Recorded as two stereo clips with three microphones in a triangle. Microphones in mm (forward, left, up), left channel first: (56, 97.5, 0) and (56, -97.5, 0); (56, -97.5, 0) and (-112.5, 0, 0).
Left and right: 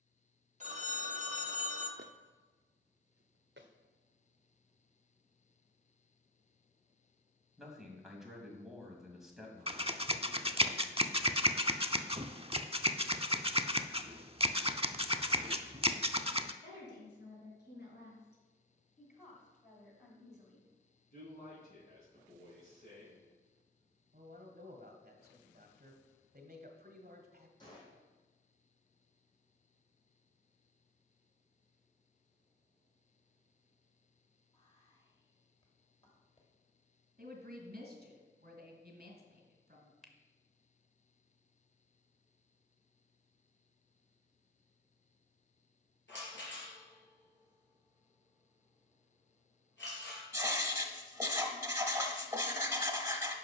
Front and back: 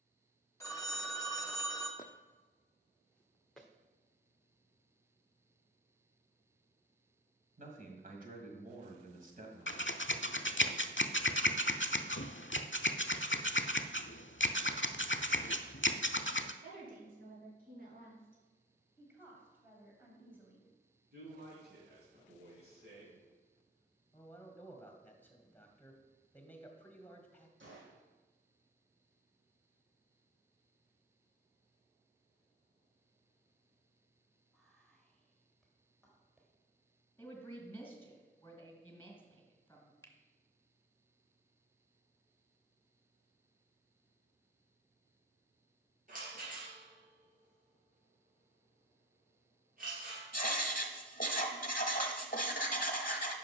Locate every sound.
0.6 s a phone ringing: 95° right, 0.8 m
2.0 s footsteps: 100° right, 0.7 m; by 3.7 s 115° right, 1.6 m
7.6 s a man speaking: straight behind, 1.8 m
9.7 s scissors: 30° right, 0.5 m
16.6 s a woman speaking: 110° left, 4 m
19.0 s a woman speaking: 75° left, 2 m
21.1 s a man speaking: 125° left, 3.5 m
24.1 s a man speaking: 110° right, 1.8 m
27.6 s a gunshot: 155° left, 3 m
34.5 s whispering: 60° left, 1.2 m
37.2 s a woman speaking: 105° right, 2.5 m
40.0 s a finger snap: straight ahead, 0.9 m
46.1 s a rattle: 105° left, 4 m
50.3 s writing: 20° right, 1.0 m